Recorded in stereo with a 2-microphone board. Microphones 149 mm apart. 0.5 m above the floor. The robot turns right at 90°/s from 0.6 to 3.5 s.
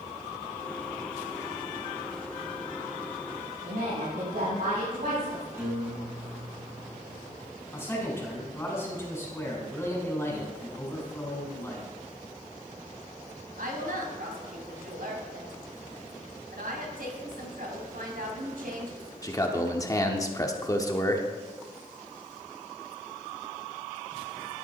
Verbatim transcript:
The man had been done by it twice before. A second turn brought us into a square, brilliantly lighted and overflowing with light. I will not prosecute the jeweler, but I have taken some trouble to find out who changed. She caught the woman's hands pressed close to her.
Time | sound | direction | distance
3.6 | a woman speaking | 70° right (ahead or behind) | 3.5 m
5.6 | a guitar | 20° right (ahead or behind) | 4.5 m
7.7 | a man speaking | 15° left (ahead or behind) | 5 m
13.6 | a woman speaking | 75° right (ahead or behind) | 3 m
19.2 | a man speaking | 25° left (ahead or behind) | 1.1 m